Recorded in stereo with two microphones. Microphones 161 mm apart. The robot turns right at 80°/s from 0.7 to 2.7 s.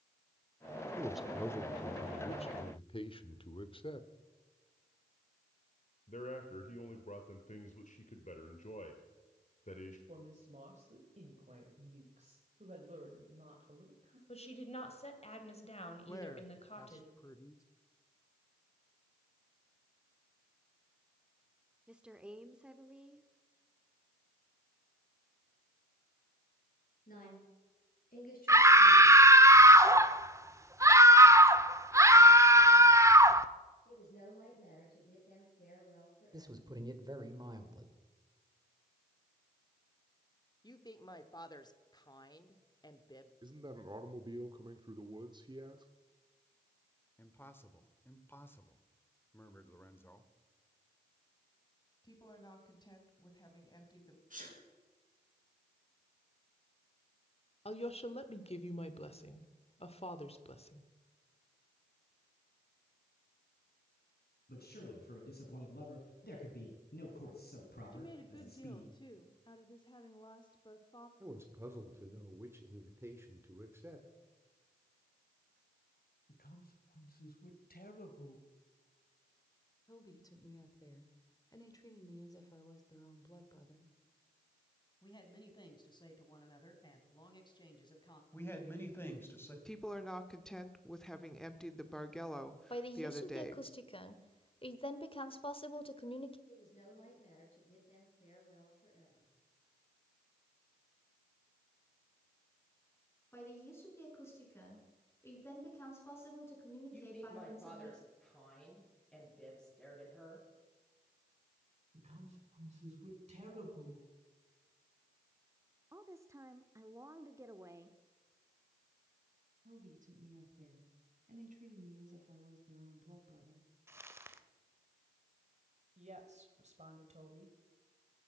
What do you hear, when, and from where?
0.9 s a man speaking: 20° right, 1.0 m; by 4.1 s 120° left, 1.0 m
6.1 s a man speaking: 50° left (ahead or behind), 1.4 m
10.1 s a woman speaking: 45° right (ahead or behind), 2.5 m
14.3 s a woman speaking: 40° left (ahead or behind), 2.5 m
16.1 s a man speaking: 20° left (ahead or behind), 0.8 m
21.9 s a woman speaking: 5° right (ahead or behind), 0.9 m
27.1 s a woman speaking: 60° left (ahead or behind), 7.5 m
28.5 s a scream: 20° right (ahead or behind), 0.9 m
33.9 s a woman speaking: 80° left, 9.5 m
36.3 s a man speaking: 25° right (ahead or behind), 1.8 m
40.6 s a woman speaking: 25° left (ahead or behind), 1.1 m
43.4 s a man speaking: 30° right (ahead or behind), 0.9 m
47.2 s a man speaking: 15° left (ahead or behind), 1.4 m
52.0 s a woman speaking: 25° left (ahead or behind), 3 m
54.3 s a sneeze: 55° right (ahead or behind), 5.5 m
57.6 s a woman speaking: 40° left (ahead or behind), 1.3 m
64.5 s a man speaking: 75° left (ahead or behind), 3.5 m
67.9 s a woman speaking: 30° left (ahead or behind), 1.2 m
71.2 s a man speaking: 15° right (ahead or behind), 1.6 m
76.3 s a man speaking: 65° left (ahead or behind), 2.0 m
79.9 s a woman speaking: 20° left (ahead or behind), 1.9 m
85.0 s a man speaking: 25° left (ahead or behind), 3 m
88.3 s a man speaking: 15° left (ahead or behind), 3 m
89.7 s a woman speaking: 5° left (ahead or behind), 1.0 m
92.7 s a woman speaking: 35° left (ahead or behind), 1.2 m
96.5 s a woman speaking: 45° left (ahead or behind), 6.5 m
103.3 s a woman speaking: 15° left (ahead or behind), 6 m
106.9 s a woman speaking: 5° left (ahead or behind), 10 m
111.9 s a man speaking: 40° right (ahead or behind), 6 m
115.9 s a woman speaking: 20° right (ahead or behind), 0.8 m
119.7 s a woman speaking: 55° right (ahead or behind), 3.5 m
123.9 s crumpling: 15° right (ahead or behind), 1.0 m
126.0 s a woman speaking: 45° right (ahead or behind), 2.0 m